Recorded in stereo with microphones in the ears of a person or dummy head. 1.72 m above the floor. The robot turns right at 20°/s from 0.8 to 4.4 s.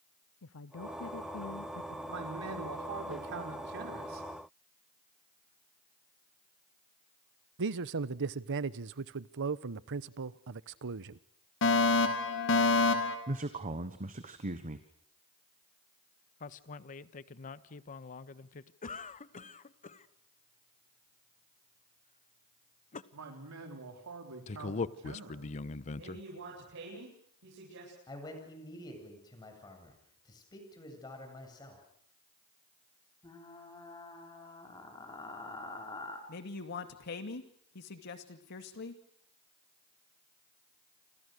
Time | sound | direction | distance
0.4 | a woman speaking | 75° left (ahead or behind) | 0.9 m
2.1 | a man speaking | 90° right | 5 m
7.6 | a man speaking | 65° right (ahead or behind) | 1.0 m
11.6 | a fire alarm | 65° left (ahead or behind) | 4 m
13.3 | a man speaking | 35° right (ahead or behind) | 1.3 m
16.4 | a man speaking | 40° left (ahead or behind) | 1.2 m
18.8 | a cough | 30° left (ahead or behind) | 1.2 m
23.1 | a man speaking | 85° right | 4.5 m
24.5 | a man speaking | 35° left (ahead or behind) | 0.9 m
26.0 | a man speaking | 65° right (ahead or behind) | 9.5 m
28.1 | a man speaking | 20° left (ahead or behind) | 8 m
33.2 | frying | 25° left (ahead or behind) | 5.5 m
36.3 | a man speaking | 55° left (ahead or behind) | 2.5 m